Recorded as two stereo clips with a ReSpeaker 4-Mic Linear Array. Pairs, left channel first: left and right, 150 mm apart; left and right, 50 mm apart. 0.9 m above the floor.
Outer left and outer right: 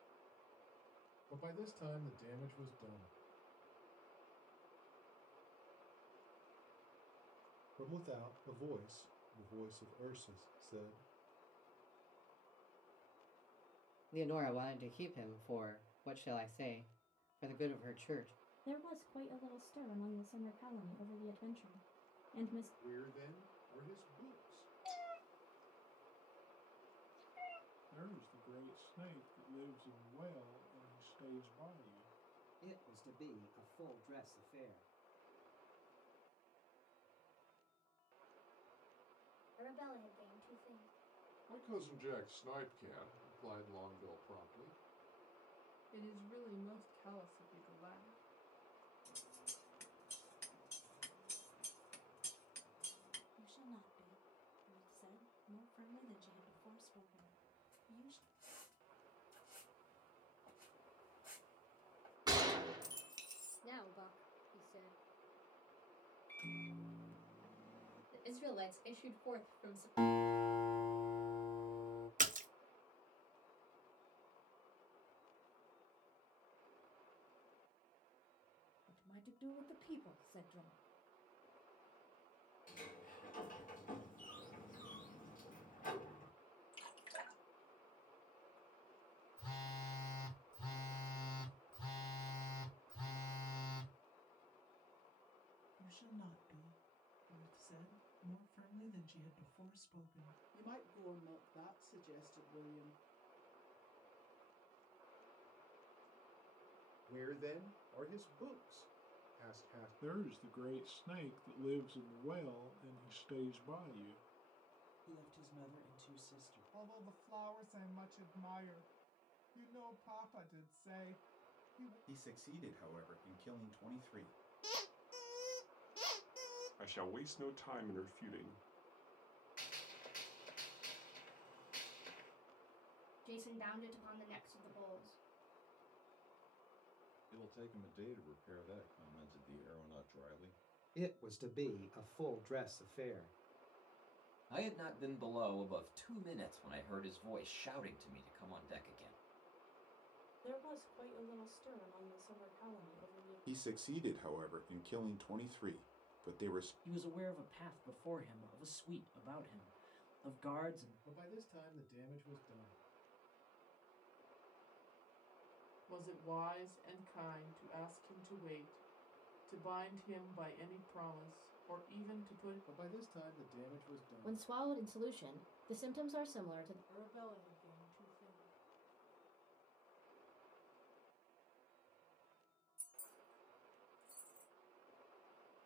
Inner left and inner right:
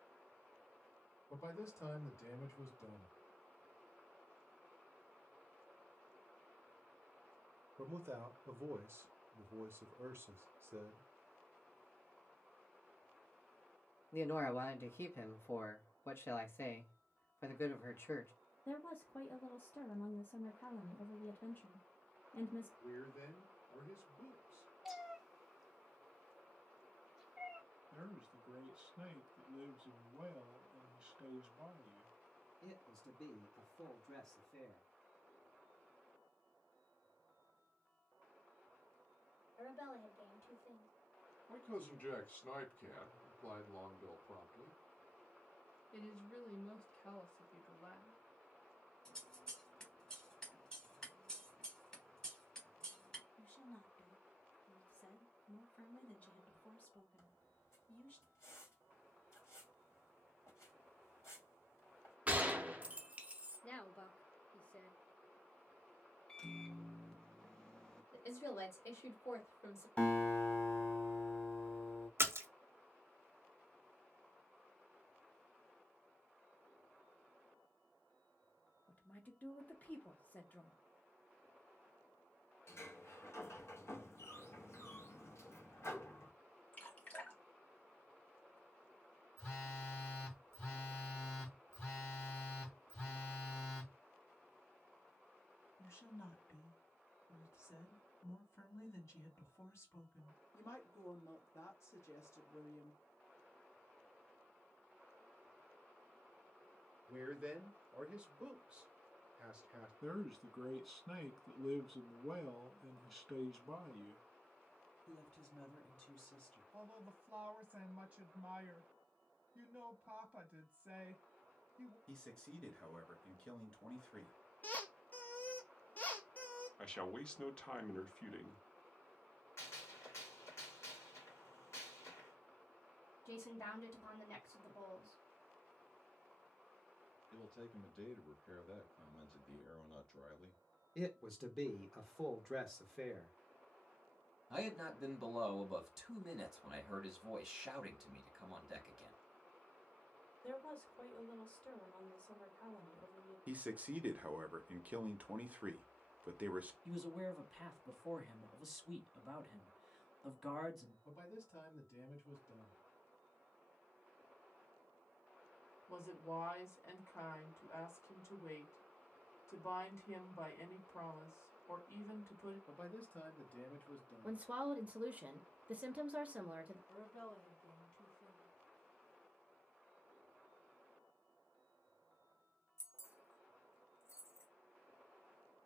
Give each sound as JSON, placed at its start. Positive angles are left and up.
{"t": 1.3, "sound": "a man speaking", "side_deg": 75, "distance_m": 1.7}
{"t": 7.8, "sound": "a man speaking", "side_deg": -60, "distance_m": 0.5}
{"t": 14.1, "sound": "a man speaking", "side_deg": 55, "distance_m": 0.8}
{"t": 18.7, "sound": "a woman speaking", "side_deg": 40, "distance_m": 0.6}
{"t": 22.8, "sound": "a man speaking", "side_deg": 65, "distance_m": 1.4}
{"t": 24.9, "sound": "a cat meowing", "side_deg": -5, "distance_m": 0.5}
{"t": 27.9, "sound": "a man speaking", "side_deg": -15, "distance_m": 0.8}
{"t": 32.6, "sound": "a man speaking", "side_deg": 20, "distance_m": 1.2}
{"t": 39.6, "sound": "a woman speaking", "side_deg": 60, "distance_m": 1.7}
{"t": 41.5, "sound": "a man speaking", "side_deg": 30, "distance_m": 1.4}
{"t": 45.9, "sound": "a woman speaking", "side_deg": 15, "distance_m": 0.9}
{"t": 49.0, "sound": "scissors", "side_deg": 15, "distance_m": 1.3}
{"t": 53.4, "sound": "a woman speaking", "side_deg": 30, "distance_m": 1.4}
{"t": 57.2, "sound": "a squeak", "side_deg": 70, "distance_m": 1.6}
{"t": 62.3, "sound": "a gunshot", "side_deg": -25, "distance_m": 0.5}
{"t": 63.6, "sound": "a woman speaking", "side_deg": 25, "distance_m": 0.6}
{"t": 66.3, "sound": "a microwave", "side_deg": 15, "distance_m": 0.5}
{"t": 68.1, "sound": "a woman speaking", "side_deg": 65, "distance_m": 1.6}
{"t": 70.0, "sound": "a guitar", "side_deg": 30, "distance_m": 1.3}
{"t": 72.2, "sound": "a splash", "side_deg": -60, "distance_m": 0.5}
{"t": 78.9, "sound": "a woman speaking", "side_deg": 30, "distance_m": 0.8}
{"t": 82.7, "sound": "a sliding door", "side_deg": 65, "distance_m": 0.8}
{"t": 86.7, "sound": "dripping", "side_deg": 35, "distance_m": 1.1}
{"t": 89.4, "sound": "a phone buzzing", "side_deg": 30, "distance_m": 1.7}
{"t": 95.8, "sound": "a woman speaking", "side_deg": 70, "distance_m": 1.9}
{"t": 100.5, "sound": "a woman speaking", "side_deg": 70, "distance_m": 1.0}
{"t": 107.1, "sound": "a man speaking", "side_deg": -20, "distance_m": 0.9}
{"t": 110.0, "sound": "a man speaking", "side_deg": 5, "distance_m": 1.0}
{"t": 115.1, "sound": "a woman speaking", "side_deg": 30, "distance_m": 1.6}
{"t": 116.7, "sound": "a woman speaking", "side_deg": -20, "distance_m": 0.7}
{"t": 122.1, "sound": "a man speaking", "side_deg": 20, "distance_m": 1.6}
{"t": 124.6, "sound": "a squeak", "side_deg": 35, "distance_m": 1.1}
{"t": 126.8, "sound": "a man speaking", "side_deg": 20, "distance_m": 0.7}
{"t": 129.6, "sound": "a gunshot", "side_deg": 65, "distance_m": 1.4}
{"t": 133.2, "sound": "a woman speaking", "side_deg": 65, "distance_m": 1.9}
{"t": 137.3, "sound": "a man speaking", "side_deg": 10, "distance_m": 1.1}
{"t": 140.9, "sound": "a man speaking", "side_deg": 5, "distance_m": 0.6}
{"t": 144.5, "sound": "a man speaking", "side_deg": -10, "distance_m": 1.1}
{"t": 150.4, "sound": "a woman speaking", "side_deg": 25, "distance_m": 1.1}
{"t": 153.5, "sound": "a man speaking", "side_deg": -30, "distance_m": 0.5}
{"t": 156.8, "sound": "a man speaking", "side_deg": -5, "distance_m": 1.0}
{"t": 161.1, "sound": "a man speaking", "side_deg": 65, "distance_m": 1.9}
{"t": 165.9, "sound": "a woman speaking", "side_deg": 70, "distance_m": 1.5}
{"t": 172.7, "sound": "a man speaking", "side_deg": 30, "distance_m": 0.8}
{"t": 174.2, "sound": "a woman speaking", "side_deg": -30, "distance_m": 0.5}
{"t": 176.9, "sound": "a woman speaking", "side_deg": 25, "distance_m": 1.5}
{"t": 182.8, "sound": "keys jangling", "side_deg": 75, "distance_m": 0.8}